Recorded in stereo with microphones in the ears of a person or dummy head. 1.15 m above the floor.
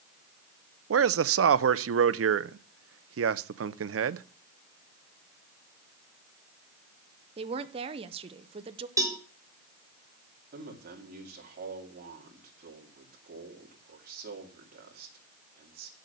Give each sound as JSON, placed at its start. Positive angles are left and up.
{"t": 0.9, "sound": "a man speaking", "side_deg": -70, "distance_m": 0.6}
{"t": 7.4, "sound": "a woman speaking", "side_deg": -30, "distance_m": 0.6}
{"t": 9.0, "sound": "a cowbell", "side_deg": -20, "distance_m": 1.0}
{"t": 10.5, "sound": "a man speaking", "side_deg": -50, "distance_m": 2.5}